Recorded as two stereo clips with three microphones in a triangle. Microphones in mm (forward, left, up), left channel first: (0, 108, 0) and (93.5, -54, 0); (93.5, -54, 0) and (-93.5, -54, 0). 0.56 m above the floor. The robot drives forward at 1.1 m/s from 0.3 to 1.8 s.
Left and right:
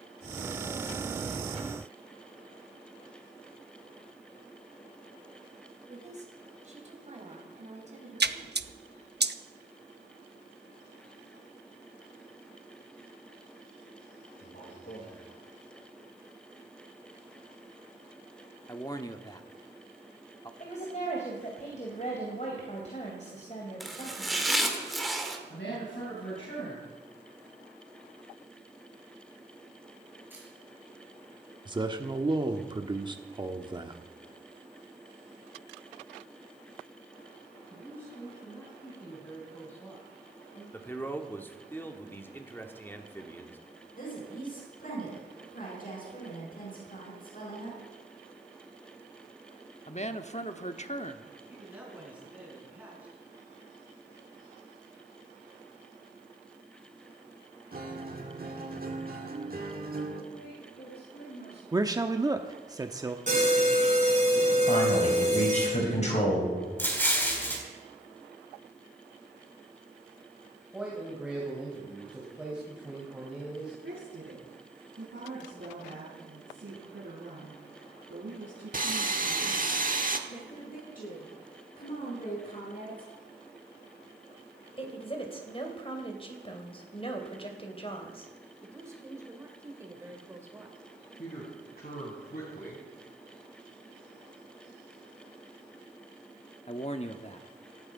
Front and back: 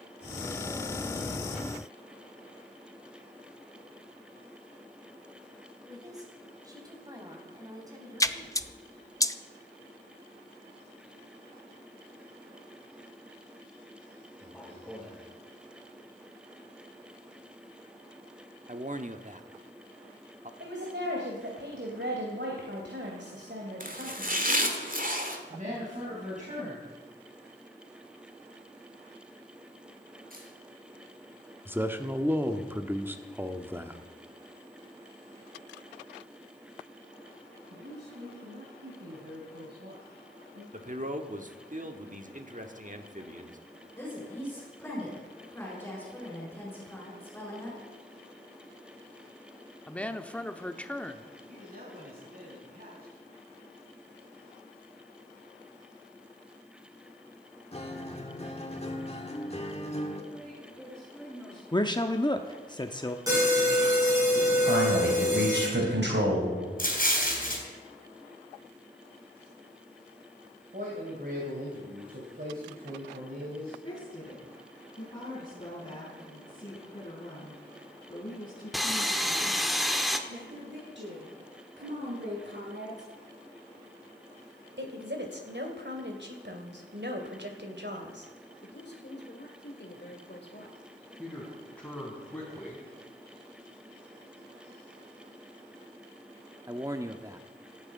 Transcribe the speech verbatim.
I warn you of that. Oh. It was a narrative that painted red and white by turns the standard company. A man in front of her turn. Possession alone produced all that. The pirogue was filled with these interesting amphibians. This is splendid, cried Jasper in intense pride, swelling up. A man in front of her turn. Where shall we look? Said Silk. Finally, it reached the control. Quite an agreeable interview took place between Cornelius and Christie. He offered to go back and see it for a run, but we was too keen. Get the victory. Come on, brave comrades. It exhibits no prominent cheekbones, no projecting jaws. The blue screens were not keeping it very close watch. Peter turned quickly. I warn you of that.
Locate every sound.
5.9 s a woman speaking: 110° right, 4 m
8.2 s a splash: 75° right, 0.6 m
14.4 s a man speaking: 90° left, 9 m
18.7 s a man speaking: straight behind, 0.9 m
20.6 s a woman speaking: 170° left, 3 m
23.8 s chopping: 150° right, 1.8 m
25.5 s a woman speaking: 130° left, 4.5 m
30.3 s a camera shutter: 140° right, 5.5 m
31.6 s a man speaking: 110° right, 1.1 m
37.7 s a woman speaking: 160° right, 3 m
40.7 s a man speaking: 165° right, 1.3 m
44.0 s a woman speaking: 80° left, 6.5 m
49.9 s a woman speaking: 80° left, 0.9 m
51.5 s a man speaking: 140° right, 7.5 m
57.7 s a guitar: 50° right, 1.7 m
60.3 s a woman speaking: 85° left, 7.5 m
61.7 s a man speaking: 20° right, 0.7 m
63.3 s an alarm: 110° right, 7.5 m
64.7 s a man speaking: 170° left, 3.5 m
66.8 s an explosion: 40° left, 4 m
70.7 s a man speaking: 145° right, 3 m
73.8 s a woman speaking: 65° right, 5.5 m
78.7 s sawing: 90° right, 1.2 m
80.3 s a woman speaking: 160° left, 8 m
84.8 s a woman speaking: straight behind, 2.5 m
88.6 s a woman speaking: 15° left, 2 m
91.2 s a man speaking: 85° left, 3.5 m
96.7 s a man speaking: 125° left, 0.7 m